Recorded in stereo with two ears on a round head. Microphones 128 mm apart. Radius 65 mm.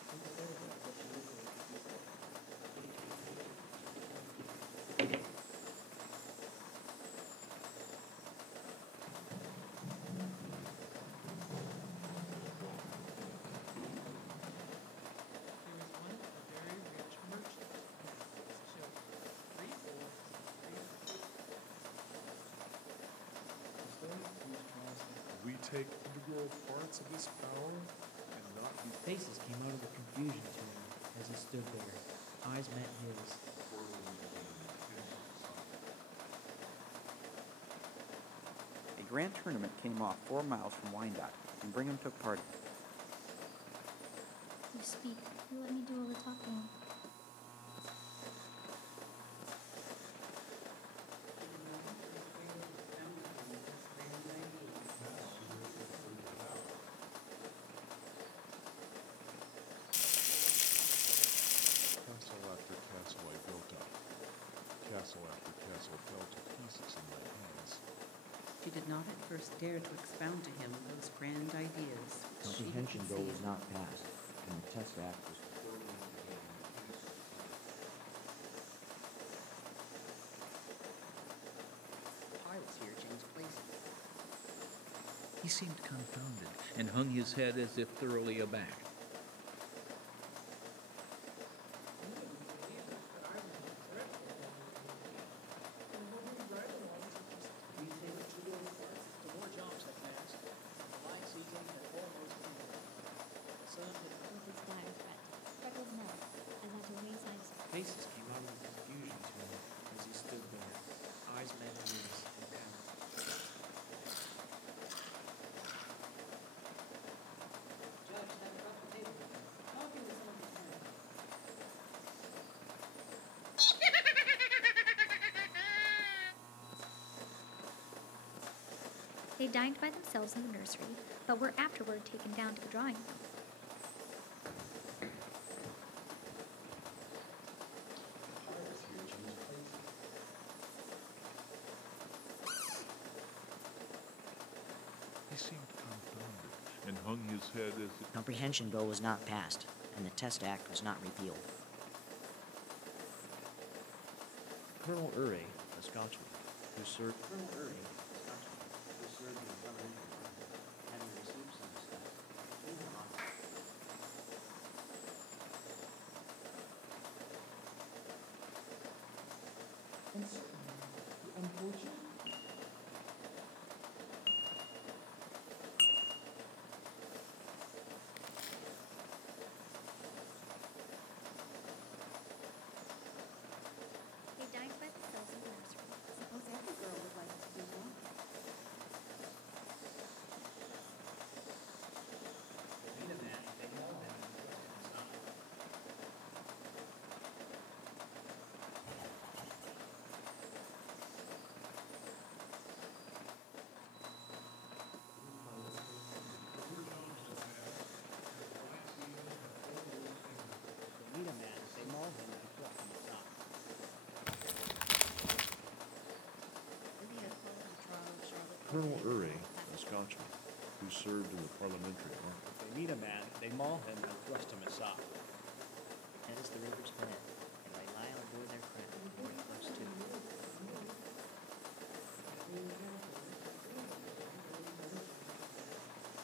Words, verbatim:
We take integral parts of this power and not be... Faces came out of the confusion to him as he stood there. Eyes met his. A grand tournament came off four miles from Wyandotte, and Brigham took part in it. You speak. You let me do all the talking. Castle after castle I built up. Castle after castle fell to pieces in my hands. She did not at first dare to expound to him those grand ideas. Comprehension, though, was not passed, and the Tesseract was poorly indicated. Pilots here changed places. He seemed confounded and hung his head as if thoroughly aback. Faces came out of the confusion to him as he stood there. Eyes met his in panic. Judge, stand across the table. Talking with some of his men. They dined by themselves in the nursery, but were afterward taken down to the drawing room. He seemed confounded and hung his head as the comprehension bill was not passed, and the Test Act was not repealed. Colonel Urey, a Scotchman, who served Colonel Urey, a Scotchman, who served in the government, having received some stuff, came to office. And certainly, the unfortunate. Dined by themselves in the nursery. Suppose every girl would like to do that. Mean of that, they know that. They meet a man, they maul him and pluck him aside. Colonel Urey, a Scotchman, who served in the parliamentary army. If they meet a man, they maul him and thrust him aside. That is the river's bed, and they lie on board their craft, very close to.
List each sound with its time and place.
0.1 s a man speaking: 35° left (ahead or behind), 2.0 m; by 2.1 s 15° right (ahead or behind), 3 m
2.8 s a sliding door: 45° right (ahead or behind), 1.0 m
9.1 s running footsteps: 15° left (ahead or behind), 2.5 m; by 14.8 s 20° left (ahead or behind), 6.5 m
15.7 s a woman speaking: 50° left (ahead or behind), 1.6 m
21.1 s a cowbell: 70° left (ahead or behind), 4.5 m
23.8 s a man speaking: 45° left (ahead or behind), 1.8 m
25.3 s a man speaking: 70° right (ahead or behind), 1.3 m
29.1 s a man speaking: 65° right (ahead or behind), 1.3 m
33.5 s a man speaking: 25° left (ahead or behind), 5 m
39.0 s a man speaking: 15° right (ahead or behind), 0.6 m
44.7 s a woman speaking: 30° left (ahead or behind), 1.7 m
51.4 s a woman speaking: 85° right, 6 m
55.0 s a man speaking: 15° left (ahead or behind), 9.5 m
59.9 s frying: 55° left (ahead or behind), 0.8 m
62.1 s a man speaking: 35° right (ahead or behind), 0.6 m
68.6 s a woman speaking: 75° left (ahead or behind), 1.6 m
72.4 s a man speaking: 15° right (ahead or behind), 0.9 m
75.5 s a man speaking: 65° left (ahead or behind), 5.5 m
82.3 s a man speaking: 80° left, 1.5 m
85.4 s a man speaking: 70° right (ahead or behind), 0.7 m
92.0 s a woman speaking: 70° right (ahead or behind), 6 m
97.7 s a man speaking: 55° right (ahead or behind), 3 m
99.2 s a man speaking: 35° right (ahead or behind), 2.5 m
104.3 s a woman speaking: 45° right (ahead or behind), 1.9 m
107.7 s a man speaking: 75° right (ahead or behind), 1.9 m
111.8 s chewing: 50° left (ahead or behind), 10 m
118.0 s a man speaking: 40° left (ahead or behind), 5 m
123.6 s laughter: 70° left (ahead or behind), 0.6 m
129.4 s a woman speaking: 75° left (ahead or behind), 0.8 m
134.4 s footsteps: 10° left (ahead or behind), 1.8 m; by 138.6 s 25° left (ahead or behind), 5 m
138.3 s a man speaking: 50° left (ahead or behind), 7.5 m
142.5 s a cupboard door: 20° left (ahead or behind), 1.6 m
145.3 s a man speaking: 10° left (ahead or behind), 0.6 m
148.1 s a man speaking: centre (ahead or behind), 0.5 m
154.8 s a man speaking: 50° left (ahead or behind), 0.8 m
157.2 s a man speaking: 5° left (ahead or behind), 3.5 m
163.2 s a clap: centre (ahead or behind), 2.5 m
170.1 s a woman speaking: 40° right (ahead or behind), 2.5 m
172.3 s a bell: 15° left (ahead or behind), 1.0 m
178.2 s a crack: 70° left (ahead or behind), 3.5 m
184.4 s a woman speaking: 60° right (ahead or behind), 1.0 m
186.1 s a woman speaking: 20° left (ahead or behind), 3 m
192.7 s a man speaking: 70° right (ahead or behind), 8.5 m
198.8 s a zipper: 20° left (ahead or behind), 9 m
205.2 s a man speaking: 15° left (ahead or behind), 7 m
206.5 s a man speaking: 65° left (ahead or behind), 7.5 m
210.9 s a man speaking: 45° left (ahead or behind), 0.7 m
214.3 s tearing paper: 10° left (ahead or behind), 0.9 m
217.0 s a woman speaking: 65° left (ahead or behind), 1.8 m
218.7 s a man speaking: 60° right (ahead or behind), 0.8 m
222.5 s a man speaking: 40° left (ahead or behind), 1.2 m
224.0 s knocking: 70° right (ahead or behind), 2.5 m
226.3 s a man speaking: 55° left (ahead or behind), 1.3 m
228.9 s a woman speaking: 65° right (ahead or behind), 5 m